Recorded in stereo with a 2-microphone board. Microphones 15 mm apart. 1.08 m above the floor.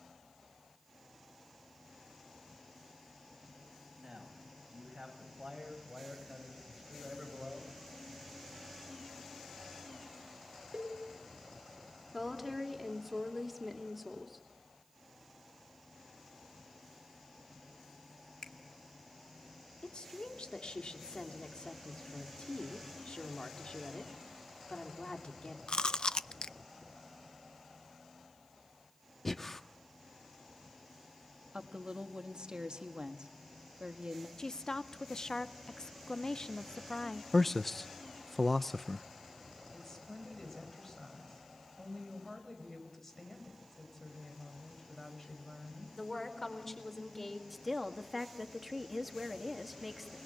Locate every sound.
4.0 s a man speaking: 45° right (ahead or behind), 7.5 m; by 7.7 s 20° right (ahead or behind), 6.5 m
10.7 s a cowbell: 45° right (ahead or behind), 3 m
12.1 s a woman speaking: 5° right (ahead or behind), 3 m
18.4 s a finger snap: 55° left (ahead or behind), 2.0 m
19.8 s a woman speaking: 80° left, 3 m
25.7 s chewing: 65° left (ahead or behind), 0.5 m
29.2 s breathing: 20° left (ahead or behind), 1.0 m
31.5 s a woman speaking: 70° right (ahead or behind), 1.5 m
34.4 s a woman speaking: 40° left (ahead or behind), 0.7 m
37.3 s a man speaking: 10° left (ahead or behind), 0.5 m
39.7 s a woman speaking: 25° left (ahead or behind), 5 m
46.0 s a woman speaking: 20° left (ahead or behind), 4 m
47.5 s a woman speaking: 5° right (ahead or behind), 1.8 m